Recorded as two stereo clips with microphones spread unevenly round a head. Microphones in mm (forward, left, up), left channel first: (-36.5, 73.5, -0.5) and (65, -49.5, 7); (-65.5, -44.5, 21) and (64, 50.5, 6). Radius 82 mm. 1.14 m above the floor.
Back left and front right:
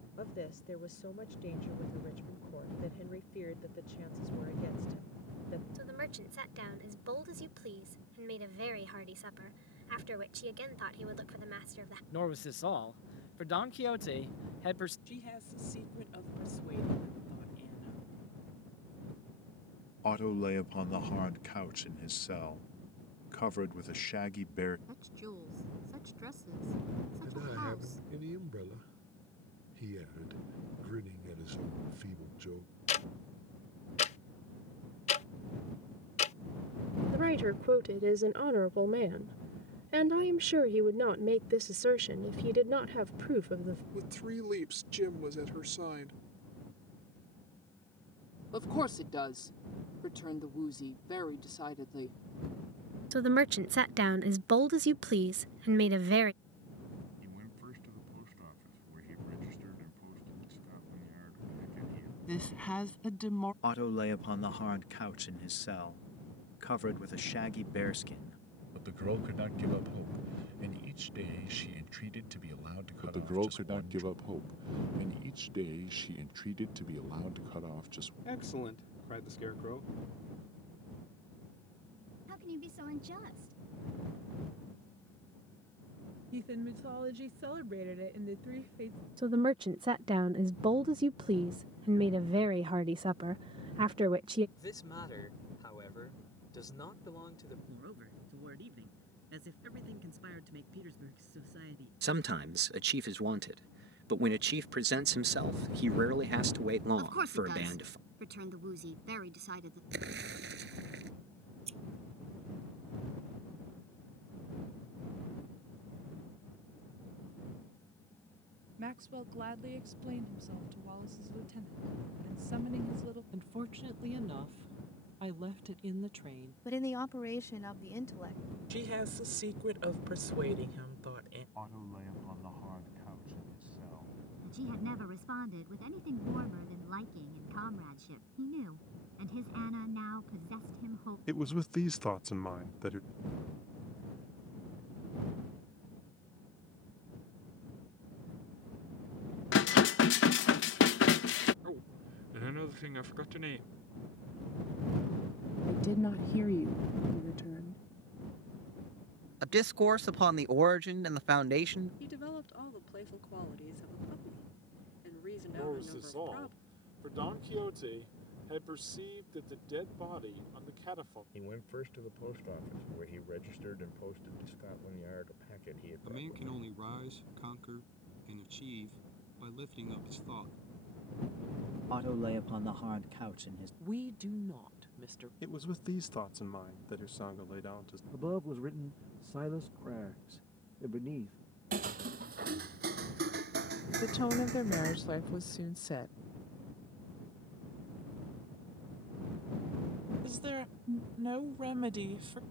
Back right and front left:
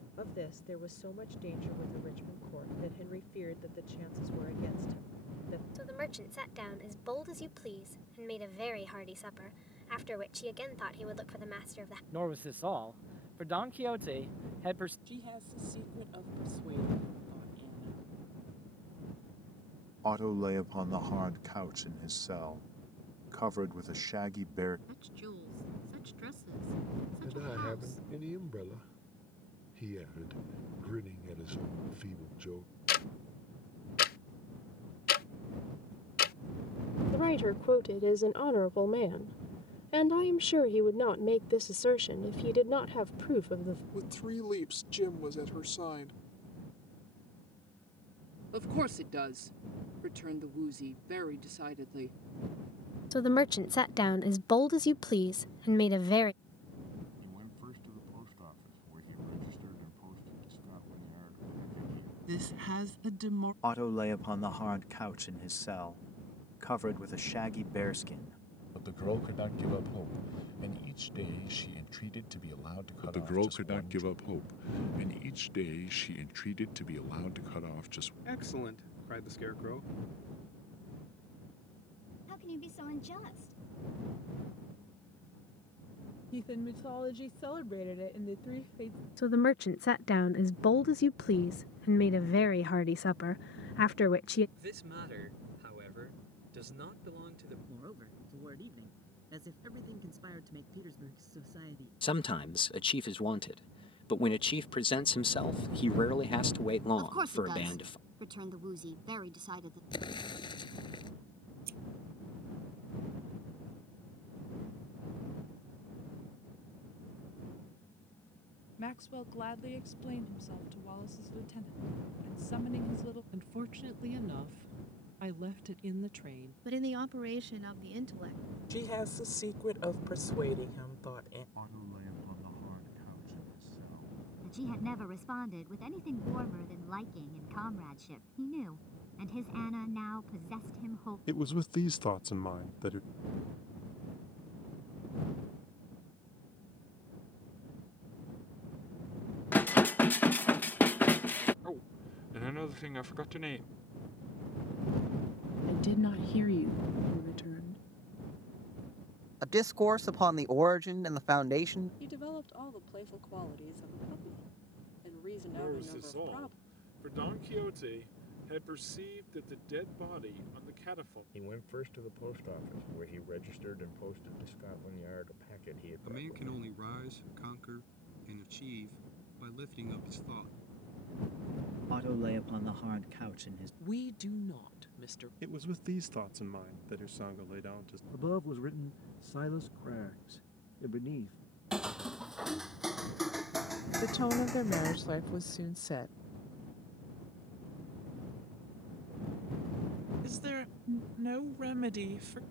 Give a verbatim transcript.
Of this there was so much danger with the Richmond court that Henry feared that the chances were against him. That so the merchant sat down as bold as you please, and made a very hearty supper, after which he again thought he would look for the master of the... Nor was this all, for Don Quixote had pers- She has the secret of persuading, thought Anna. Otto lay upon the hard couch in his cell, covered with a shaggy bear... Such jewels, such dresses, such and a I house. Haven't any umbrella, he added, grinning at his own feeble joke. The writer quoted is an honorable man, and I am sure he would not make this assertion if he did not have proof of the... With three leaps, Jim was at her side. Of course it does, returned the Woozy very decidedly. So the merchant sat down as bold as you please, and made a very... He went first to the post office, where he registered and posted Scotland Yard. This has a demor... Otto lay upon the hard couch in his cell, covered with a shaggy bearskin. But the girl could not give up hope, and each day she entreated to be allowed to cut off just one... But the girl could not give up hope, and each day she entreated to be allowed to cut off just... Excellent, cried the Scarecrow. How can you be so unjust? Heathen mythology celebrated it in the three fates. So the merchant sat down as bold as you please, and made a very hearty supper, after which he... This matter, however, does not belong to the... Moreover, toward evening, as if everything conspired to make Petersburg society... Sometimes a chief is wanted, but when a chief presents himself, he rarely has to wait long for a does. band of... returned the Woozy very decidedly. Maxwell gladly explained himself to Wallace's lieutenant, and summoning his little... Unfortunately enough, I left it in the train. But in the operation of the intellect... She has the secret of persuading him, thought Anne. Otto lay upon the hard couch in his cell. And she had never responded with anything warmer than liking and comradeship, he knew, and his Anna now possessed him hope. It was with these thoughts in mind that it... And another thing, I forgot your name. I did not hear you, he returned. A discourse upon the origin and the foundation. He developed all the playful qualities of a puppy, and reasoned out a number of problems. For Don Quixote had perceived that the dead body on the catafalque... He went first to the post office, where he registered and posted to Scotland Yard a packet he had... A man can only rise, conquer, and achieve by lifting up his thought. Otto lay upon the hard couch in his... We do not, Mister It was with these thoughts in mind that Usanga lay down to... Above was written Silas Craggs, and beneath... The tone of their marriage life was soon set. Is there n no remedy for...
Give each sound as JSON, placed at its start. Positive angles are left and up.
{"t": 0.2, "sound": "a woman speaking", "azimuth_deg": 175}
{"t": 5.8, "sound": "a woman speaking", "azimuth_deg": -55}
{"t": 12.1, "sound": "a man speaking", "azimuth_deg": 120}
{"t": 15.1, "sound": "a woman speaking", "azimuth_deg": 100}
{"t": 20.0, "sound": "a man speaking", "azimuth_deg": 100}
{"t": 24.9, "sound": "a woman speaking", "azimuth_deg": 20}
{"t": 27.2, "sound": "a man speaking", "azimuth_deg": -45}
{"t": 32.9, "sound": "ticking", "azimuth_deg": 180}
{"t": 37.1, "sound": "a woman speaking", "azimuth_deg": -85}
{"t": 43.9, "sound": "a woman speaking", "azimuth_deg": -85}
{"t": 48.5, "sound": "a woman speaking", "azimuth_deg": 65}
{"t": 53.1, "sound": "a woman speaking", "azimuth_deg": -75}
{"t": 57.2, "sound": "a man speaking", "azimuth_deg": -25}
{"t": 62.3, "sound": "a woman speaking", "azimuth_deg": 45}
{"t": 63.6, "sound": "a man speaking", "azimuth_deg": 140}
{"t": 68.8, "sound": "a man speaking", "azimuth_deg": -80}
{"t": 73.0, "sound": "a man speaking", "azimuth_deg": -115}
{"t": 78.2, "sound": "a man speaking", "azimuth_deg": -175}
{"t": 82.3, "sound": "a woman speaking", "azimuth_deg": -90}
{"t": 86.3, "sound": "a woman speaking", "azimuth_deg": -75}
{"t": 89.2, "sound": "a woman speaking", "azimuth_deg": -115}
{"t": 94.6, "sound": "a man speaking", "azimuth_deg": 65}
{"t": 97.7, "sound": "a man speaking", "azimuth_deg": -35}
{"t": 102.0, "sound": "a man speaking", "azimuth_deg": -80}
{"t": 107.0, "sound": "a woman speaking", "azimuth_deg": -30}
{"t": 109.9, "sound": "an explosion", "azimuth_deg": -80}
{"t": 111.7, "sound": "scissors", "azimuth_deg": 0}
{"t": 118.8, "sound": "a woman speaking", "azimuth_deg": -95}
{"t": 123.3, "sound": "a woman speaking", "azimuth_deg": 5}
{"t": 126.7, "sound": "a woman speaking", "azimuth_deg": 55}
{"t": 128.7, "sound": "a woman speaking", "azimuth_deg": -75}
{"t": 131.6, "sound": "a man speaking", "azimuth_deg": 30}
{"t": 134.4, "sound": "a woman speaking", "azimuth_deg": -55}
{"t": 141.3, "sound": "a man speaking", "azimuth_deg": -155}
{"t": 149.5, "sound": "dishes clattering", "azimuth_deg": 140}
{"t": 151.6, "sound": "a man speaking", "azimuth_deg": -50}
{"t": 155.7, "sound": "a woman speaking", "azimuth_deg": -155}
{"t": 159.4, "sound": "a man speaking", "azimuth_deg": -35}
{"t": 162.0, "sound": "a woman speaking", "azimuth_deg": 155}
{"t": 165.5, "sound": "a man speaking", "azimuth_deg": 10}
{"t": 171.3, "sound": "a man speaking", "azimuth_deg": 175}
{"t": 176.0, "sound": "a man speaking", "azimuth_deg": 5}
{"t": 181.9, "sound": "a man speaking", "azimuth_deg": 10}
{"t": 183.8, "sound": "a woman speaking", "azimuth_deg": -130}
{"t": 185.4, "sound": "a man speaking", "azimuth_deg": 70}
{"t": 188.1, "sound": "a man speaking", "azimuth_deg": -130}
{"t": 191.7, "sound": "footsteps", "azimuth_deg": -55}
{"t": 194.0, "sound": "a woman speaking", "azimuth_deg": 160}
{"t": 200.2, "sound": "a woman speaking", "azimuth_deg": 10}